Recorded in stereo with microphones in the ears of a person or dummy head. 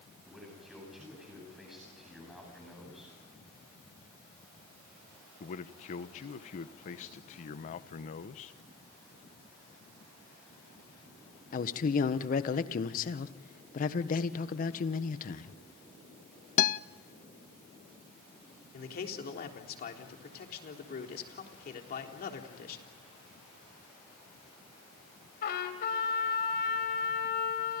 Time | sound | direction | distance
0.2 | a man speaking | 5° right (ahead or behind) | 9 m
5.4 | a man speaking | 35° left (ahead or behind) | 1.1 m
11.5 | a man speaking | 50° left (ahead or behind) | 1.4 m
16.6 | a guitar | 50° left (ahead or behind) | 0.6 m
18.7 | a man speaking | 55° left (ahead or behind) | 3.5 m
25.4 | a trumpet | 60° left (ahead or behind) | 3.5 m